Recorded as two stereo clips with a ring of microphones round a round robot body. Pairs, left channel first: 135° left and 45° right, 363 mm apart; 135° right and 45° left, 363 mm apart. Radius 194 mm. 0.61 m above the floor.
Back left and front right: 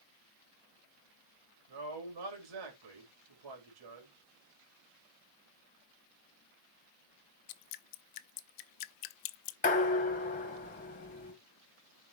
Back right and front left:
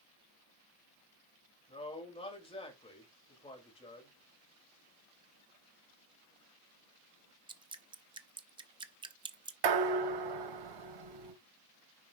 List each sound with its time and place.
1.7 s a man speaking: 60° right, 3.5 m
7.5 s dripping: 120° left, 0.8 m
9.6 s dishes clattering: 65° left, 3 m